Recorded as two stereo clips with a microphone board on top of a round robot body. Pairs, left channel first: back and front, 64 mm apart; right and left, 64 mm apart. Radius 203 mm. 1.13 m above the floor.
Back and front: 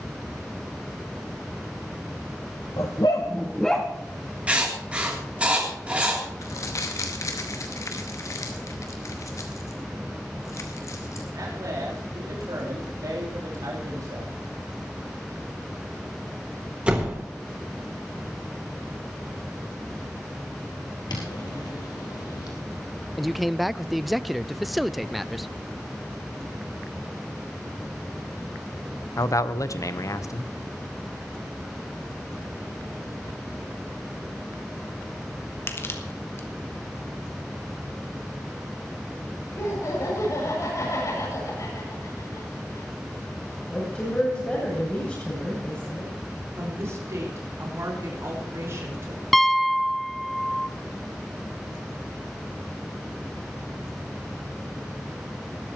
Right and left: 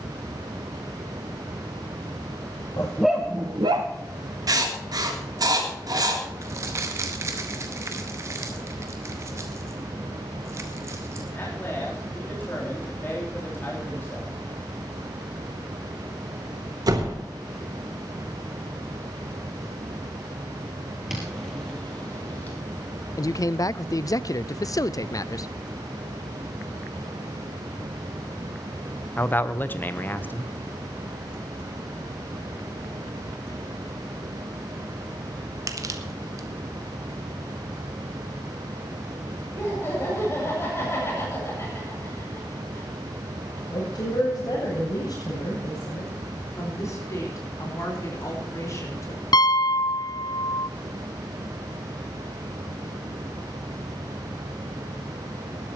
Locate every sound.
2.8 s a dog barking: 140° right, 0.6 m; by 3.9 s 90° left, 0.8 m
4.5 s writing: 70° left, 3.5 m
6.4 s crumpling: 140° left, 0.8 m
11.3 s a man speaking: 30° right, 3.5 m
16.9 s a door slam: 70° left, 4 m
21.1 s footsteps: 175° left, 1.9 m; by 22.5 s 155° right, 3 m
23.2 s a man speaking: 90° right, 0.5 m
29.2 s a man speaking: 150° right, 1.1 m
35.7 s crushing: 125° left, 1.7 m
39.5 s laughter: 140° right, 7.5 m
43.7 s a woman speaking: 110° right, 7.5 m
46.6 s a woman speaking: 50° right, 5 m
49.3 s a piano: 95° right, 0.7 m